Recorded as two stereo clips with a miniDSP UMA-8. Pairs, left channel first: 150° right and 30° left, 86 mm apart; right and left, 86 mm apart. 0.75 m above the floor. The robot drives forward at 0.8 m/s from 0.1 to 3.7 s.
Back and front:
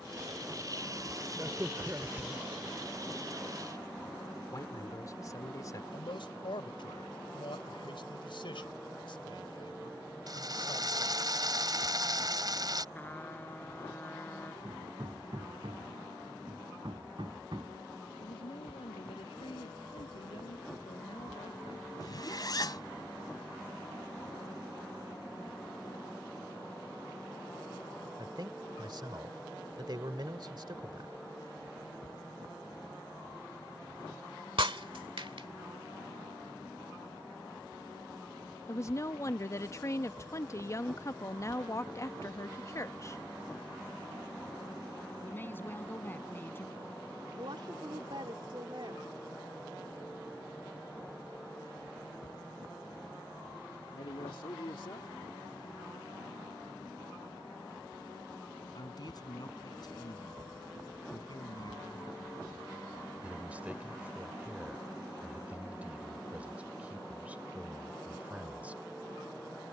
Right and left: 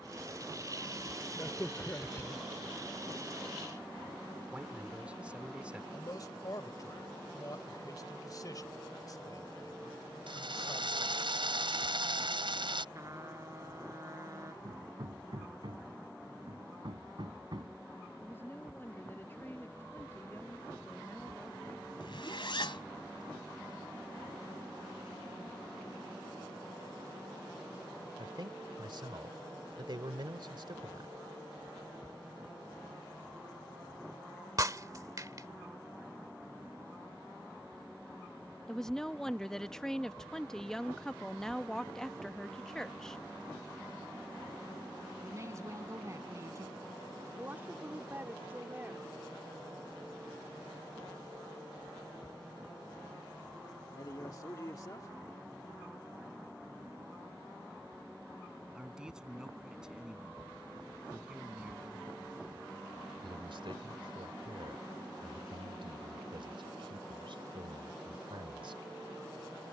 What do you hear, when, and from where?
1.4 s a crack: 25° right; by 2.4 s 35° right
4.5 s a man speaking: 165° left
5.9 s a man speaking: 135° right
10.3 s a drill: 70° left
12.9 s a trumpet: 145° left
14.6 s hammering: 55° left
18.2 s a woman speaking: 155° right
22.0 s a zipper: 110° right
28.2 s a man speaking: 60° left
34.6 s breaking glass: 40° left
38.7 s a woman speaking: 170° right
45.2 s a woman speaking: 145° left
47.4 s a woman speaking: 25° left
53.9 s a man speaking: 130° right
58.7 s a man speaking: 170° left
63.2 s a man speaking: 105° left